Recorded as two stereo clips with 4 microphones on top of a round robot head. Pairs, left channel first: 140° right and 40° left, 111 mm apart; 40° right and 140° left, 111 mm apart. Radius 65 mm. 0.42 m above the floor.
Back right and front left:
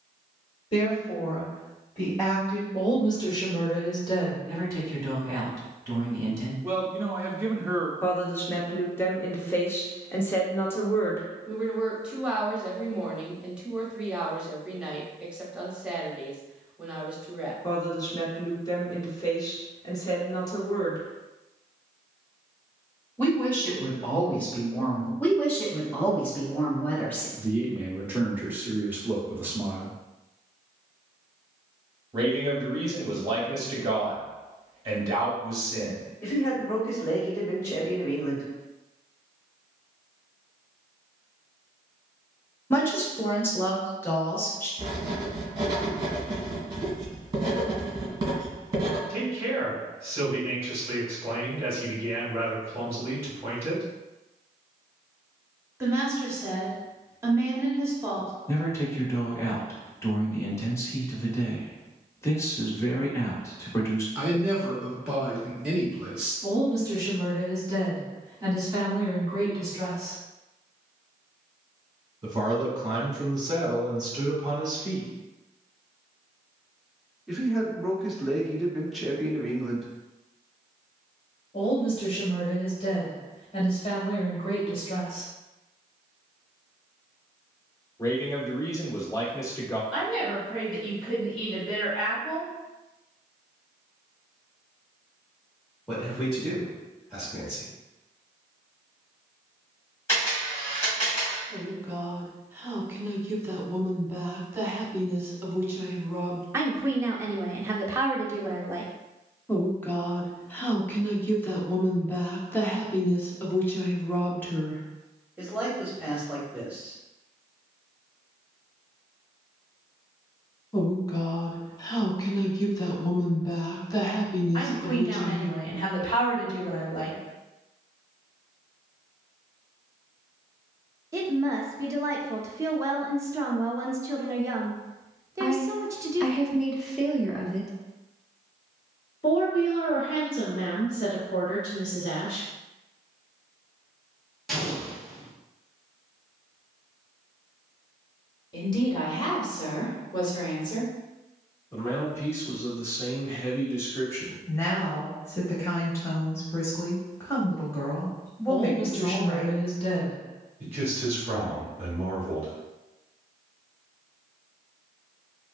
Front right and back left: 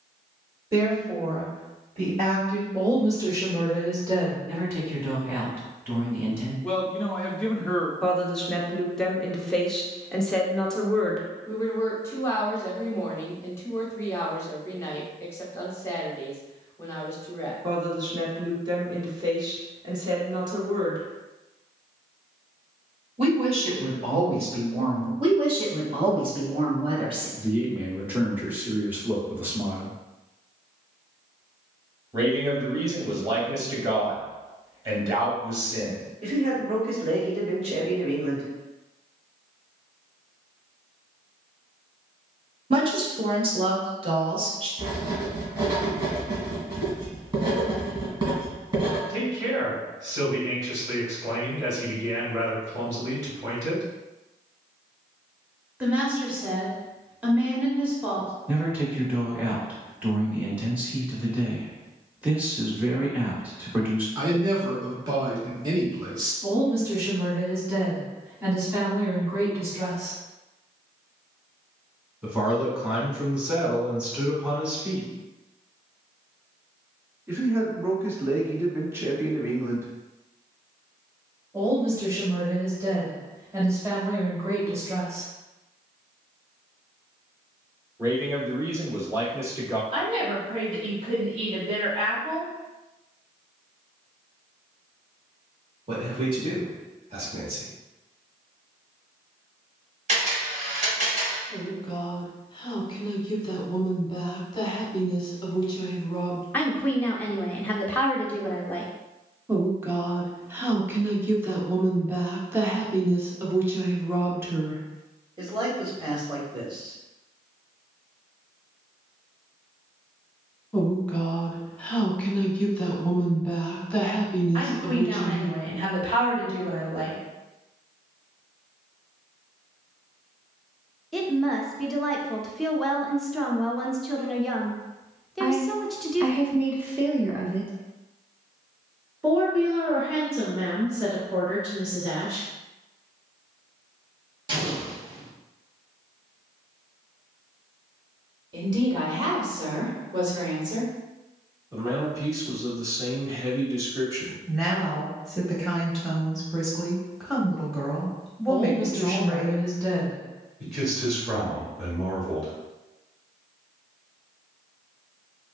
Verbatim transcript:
Therefore, the active old Mister Shimerda is dead. Never take your dog out during the intent? Well, you know, I have given her. Father De Smet looked them in the face and said not a word. We were to work two hours every morning and two or three hours every night, except on Saturdays, when I was to rest. Father De Smet looked them in the face and said not a word. We wish it would always be warm. We wish it would always be warm weather. The ape-man returned her serious look with a smile. Raving of the reason was likeness to God, and doubt was sin. If he hadn't broke his leg, he'd have been champion of England. Much as Florence loved dolls, she... Take care, Sylvie anxiously exclaimed as he began rather clumsily to point it. The master said, "Abandon his fault." Never take your dog out during the intense heat of the day. This is very apt to produce... I never abide in any place. Old Mister Shimerda is dead, and his family are in great distress. The varlet climbed from the saddle and stood upon his feet. If he hadn't broke his leg, he'd have been champion of England. Old Mister Shimerda is dead, and his family are in great distress. Raving of the reason was likeness to God. I never prayed that you couldn't eat a bitter apple. What have we to do? Asked Nancy. Oh God, how can I give that woman back the happiness of which I have robbed? I am queen now anyway, and have the power to do what I like. Oh God, how can I give that woman back the happiness of which I have robbed her? His life was passed like this. Oh God, how can I give that woman back the happiness of which I... I am queen now anyway, and have the power to do what I like. It must be delightful to feel well and strong while one's children are young. There is so much to do. I have made a failure of it. Four-wheeler or hansom, ma'am, said a porter to Missus Ashe. Indeed I have, sir, was her answer. The mantelpiece was of the same heavy description. Now, said the kind tones briskly, come, little girl, we'll Old make Mister Shimerda is dead. He kissed his Frau and marveled.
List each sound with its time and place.
0.7 s a woman speaking: 155° right, 1.5 m; by 2.6 s 135° left, 2.5 m
2.7 s a woman speaking: 175° right, 1.4 m
4.5 s a man speaking: 85° left, 1.6 m
6.6 s a man speaking: 25° left, 0.8 m
8.0 s a woman speaking: 115° right, 0.7 m
11.5 s a woman speaking: 30° right, 1.0 m
17.6 s a woman speaking: 175° left, 1.2 m
23.2 s a woman speaking: 145° left, 1.9 m
25.2 s a woman speaking: 150° left, 1.4 m
27.4 s a man speaking: 90° left, 0.9 m
32.1 s a man speaking: 90° left, 1.5 m
36.2 s a man speaking: 155° left, 1.8 m
42.7 s a woman speaking: 150° left, 1.1 m
44.8 s writing: 95° left, 1.7 m
49.1 s a man speaking: 95° left, 1.9 m
55.8 s a woman speaking: 80° left, 1.2 m
58.5 s a man speaking: 160° right, 1.2 m
64.2 s a man speaking: 115° left, 1.1 m
66.4 s a woman speaking: 85° left, 1.7 m
72.2 s a man speaking: 70° left, 1.5 m
77.3 s a man speaking: 125° left, 0.8 m
81.5 s a woman speaking: 160° right, 1.5 m
88.0 s a man speaking: 175° right, 1.1 m
89.9 s a woman speaking: 130° left, 1.8 m
95.9 s a man speaking: 130° left, 1.5 m
100.1 s a camera shutter: 150° left, 2.0 m
101.5 s a woman speaking: 20° right, 1.1 m
106.5 s a woman speaking: 20° left, 0.8 m
109.5 s a woman speaking: 175° left, 0.7 m
115.4 s a man speaking: 110° left, 1.6 m
120.7 s a woman speaking: 110° right, 0.9 m
124.5 s a woman speaking: 170° left, 1.6 m
131.1 s a woman speaking: 50° left, 0.8 m
135.4 s a woman speaking: 120° left, 0.9 m
139.2 s a woman speaking: 150° right, 1.0 m
144.5 s an explosion: 130° left, 1.1 m
148.5 s a woman speaking: straight behind, 1.5 m
151.7 s a man speaking: 170° left, 1.3 m
154.5 s a woman speaking: 120° right, 1.1 m
158.5 s a woman speaking: 160° right, 1.5 m
160.6 s a man speaking: 90° left, 1.4 m